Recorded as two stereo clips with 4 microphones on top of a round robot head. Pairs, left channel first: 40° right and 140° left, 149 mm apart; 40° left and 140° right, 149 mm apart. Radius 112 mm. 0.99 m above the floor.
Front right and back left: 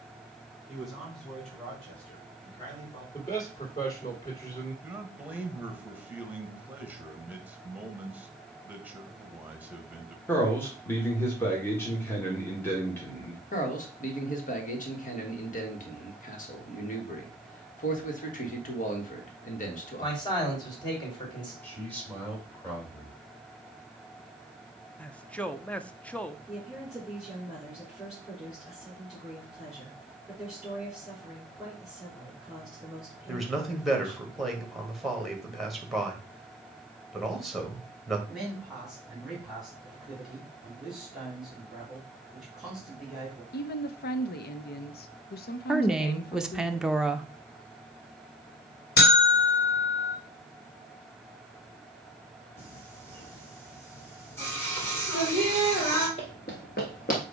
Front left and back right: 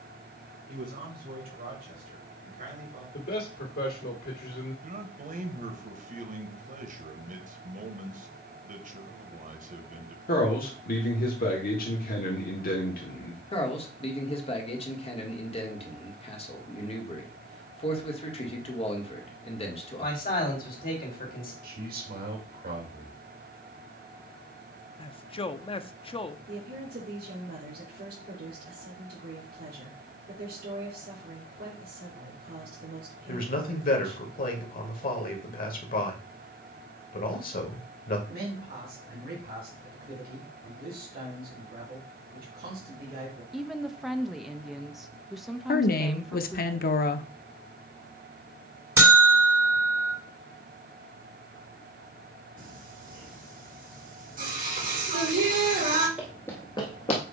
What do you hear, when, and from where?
0.7 s a man speaking: 135° right, 4 m; by 3.0 s 110° right, 4.5 m
3.1 s a man speaking: 25° left, 3 m
4.8 s a man speaking: 140° right, 1.5 m
10.3 s a man speaking: 35° left, 1.7 m
13.5 s a man speaking: 10° right, 1.7 m
20.0 s a man speaking: 25° left, 3 m
21.6 s a man speaking: 120° right, 3 m
25.0 s a man speaking: 35° left, 0.7 m
26.5 s a woman speaking: 135° right, 3.5 m
33.3 s a man speaking: 50° left, 1.9 m
38.3 s a man speaking: 130° right, 3 m
43.5 s a woman speaking: 50° right, 0.7 m
45.7 s a woman speaking: 55° left, 0.7 m
49.0 s a buzzer: 65° right, 1.8 m
52.6 s singing: 115° right, 2.5 m
56.2 s running footsteps: 60° right, 1.0 m; by 57.2 s 5° right, 1.6 m